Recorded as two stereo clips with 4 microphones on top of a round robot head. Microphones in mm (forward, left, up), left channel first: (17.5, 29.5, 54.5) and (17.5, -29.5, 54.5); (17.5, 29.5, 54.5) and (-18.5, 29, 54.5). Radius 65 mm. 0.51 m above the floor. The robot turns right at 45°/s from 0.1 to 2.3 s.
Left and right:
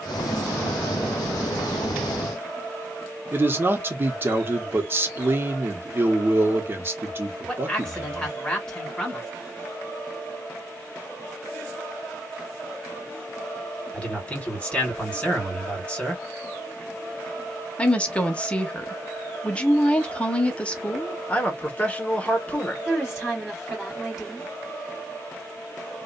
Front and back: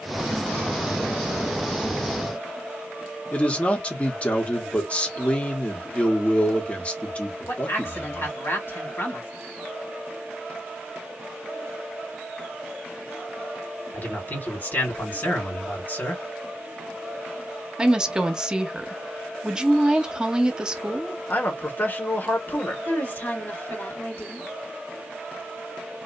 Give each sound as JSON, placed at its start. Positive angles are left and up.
{"t": 3.3, "sound": "a man speaking", "azimuth_deg": -50, "distance_m": 1.0}
{"t": 7.5, "sound": "a man speaking", "azimuth_deg": 10, "distance_m": 1.8}
{"t": 13.9, "sound": "a man speaking", "azimuth_deg": 20, "distance_m": 2.0}
{"t": 17.8, "sound": "a woman speaking", "azimuth_deg": 130, "distance_m": 0.8}
{"t": 21.3, "sound": "a man speaking", "azimuth_deg": 25, "distance_m": 1.2}
{"t": 22.9, "sound": "a woman speaking", "azimuth_deg": -5, "distance_m": 2.0}